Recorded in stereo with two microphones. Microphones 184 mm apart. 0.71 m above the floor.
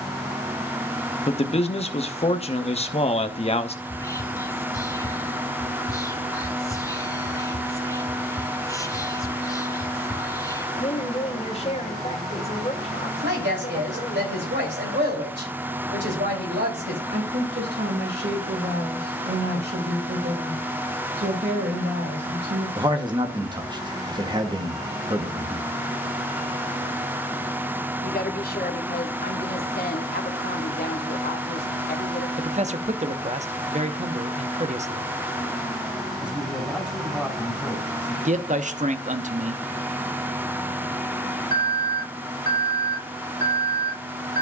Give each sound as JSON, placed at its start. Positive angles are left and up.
{"t": 1.3, "sound": "a man speaking", "side_deg": 35, "distance_m": 0.7}
{"t": 3.9, "sound": "whispering", "side_deg": 20, "distance_m": 0.8}
{"t": 10.8, "sound": "a woman speaking", "side_deg": 35, "distance_m": 1.7}
{"t": 13.2, "sound": "a woman speaking", "side_deg": -80, "distance_m": 3.5}
{"t": 17.1, "sound": "a woman speaking", "side_deg": -75, "distance_m": 6.5}
{"t": 22.8, "sound": "a man speaking", "side_deg": -25, "distance_m": 1.0}
{"t": 28.0, "sound": "a woman speaking", "side_deg": 60, "distance_m": 1.5}
{"t": 32.4, "sound": "a man speaking", "side_deg": -40, "distance_m": 0.6}
{"t": 36.2, "sound": "a man speaking", "side_deg": -5, "distance_m": 2.5}
{"t": 38.2, "sound": "a man speaking", "side_deg": -45, "distance_m": 0.7}
{"t": 41.5, "sound": "an alarm", "side_deg": -55, "distance_m": 4.0}